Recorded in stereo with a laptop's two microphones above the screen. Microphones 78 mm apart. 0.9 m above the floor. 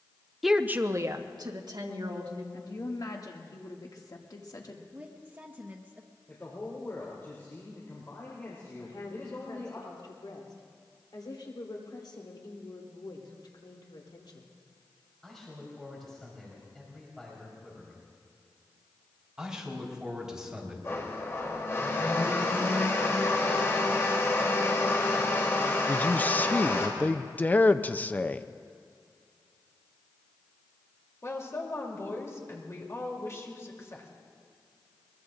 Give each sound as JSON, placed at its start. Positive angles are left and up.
{"t": 0.4, "sound": "a woman speaking", "side_deg": 0, "distance_m": 0.8}
{"t": 2.5, "sound": "a woman speaking", "side_deg": 55, "distance_m": 2.0}
{"t": 4.9, "sound": "a woman speaking", "side_deg": -20, "distance_m": 0.8}
{"t": 6.3, "sound": "a man speaking", "side_deg": 30, "distance_m": 4.0}
{"t": 8.8, "sound": "a woman speaking", "side_deg": 70, "distance_m": 3.0}
{"t": 15.2, "sound": "a man speaking", "side_deg": 5, "distance_m": 4.0}
{"t": 19.4, "sound": "a man speaking", "side_deg": -10, "distance_m": 4.5}
{"t": 20.8, "sound": "a blender", "side_deg": 35, "distance_m": 3.0}
{"t": 25.9, "sound": "a man speaking", "side_deg": 20, "distance_m": 0.5}
{"t": 31.2, "sound": "a woman speaking", "side_deg": 35, "distance_m": 3.0}